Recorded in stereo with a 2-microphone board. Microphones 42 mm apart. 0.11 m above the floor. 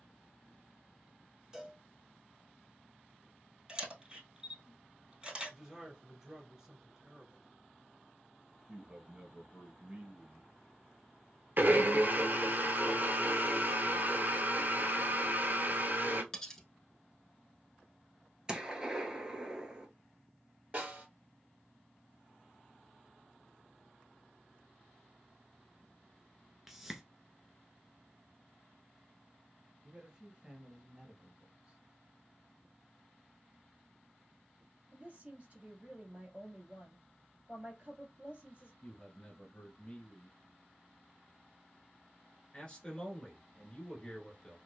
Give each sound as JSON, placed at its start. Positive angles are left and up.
{"t": 1.5, "sound": "a cowbell", "side_deg": -20, "distance_m": 1.8}
{"t": 3.7, "sound": "a camera shutter", "side_deg": -20, "distance_m": 1.6}
{"t": 5.5, "sound": "a man speaking", "side_deg": -15, "distance_m": 1.1}
{"t": 8.7, "sound": "a man speaking", "side_deg": -25, "distance_m": 1.4}
{"t": 11.6, "sound": "a blender", "side_deg": -50, "distance_m": 0.7}
{"t": 16.3, "sound": "cutlery clinking", "side_deg": 10, "distance_m": 0.7}
{"t": 18.5, "sound": "a gunshot", "side_deg": -20, "distance_m": 0.9}
{"t": 20.7, "sound": "a snare drum", "side_deg": -35, "distance_m": 2.0}
{"t": 26.7, "sound": "a whoosh", "side_deg": -5, "distance_m": 0.6}
{"t": 29.8, "sound": "a man speaking", "side_deg": -20, "distance_m": 1.8}
{"t": 34.9, "sound": "a woman speaking", "side_deg": -35, "distance_m": 2.0}
{"t": 38.8, "sound": "a man speaking", "side_deg": 25, "distance_m": 1.5}
{"t": 42.5, "sound": "a man speaking", "side_deg": 20, "distance_m": 1.6}